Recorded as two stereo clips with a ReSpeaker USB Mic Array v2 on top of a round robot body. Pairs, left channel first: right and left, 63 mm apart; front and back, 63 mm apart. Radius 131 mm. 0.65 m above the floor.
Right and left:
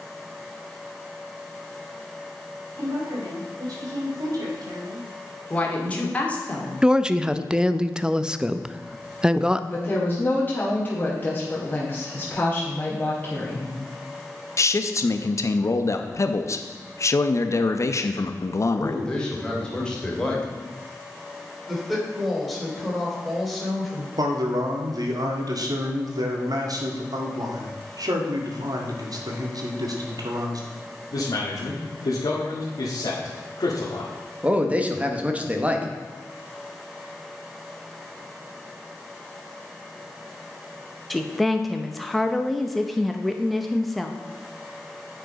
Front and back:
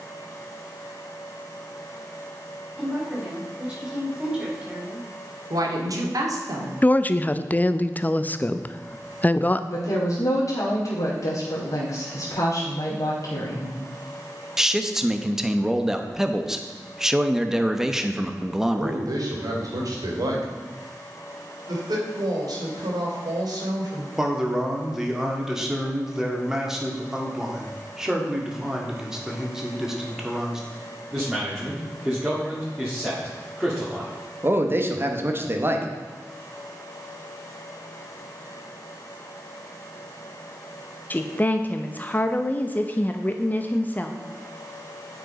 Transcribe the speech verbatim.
Why didn't you ask them? Georgie had a dandy telescope. And got... But there was no telling to what desperate lengths his passion might not carry. Schists may contain rolled-out pebbles, showing their derivation from a conglomerate. Oh, they shall have as much as they like. The thick walls had cut off all sound from... Farther on, the eye discerned their massive outline, sharply defined against the hazy distant horizon. This management, his government, is set, crystalline. Oh, they shall have as much as they like. She thanked him as heartily as if he had written it himself.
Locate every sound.
2.8 s a woman speaking: 105° left, 4.5 m
5.5 s a woman speaking: 160° right, 1.9 m
6.8 s a woman speaking: 25° left, 0.5 m
9.7 s a woman speaking: 30° right, 1.9 m
14.6 s a man speaking: 100° right, 0.7 m
18.7 s a man speaking: 170° right, 2.5 m
21.7 s a woman speaking: 175° left, 3 m
24.2 s a man speaking: 95° left, 1.7 m
31.1 s a man speaking: 90° right, 2 m
34.4 s a man speaking: 150° left, 1.3 m
41.1 s a woman speaking: 5° right, 0.7 m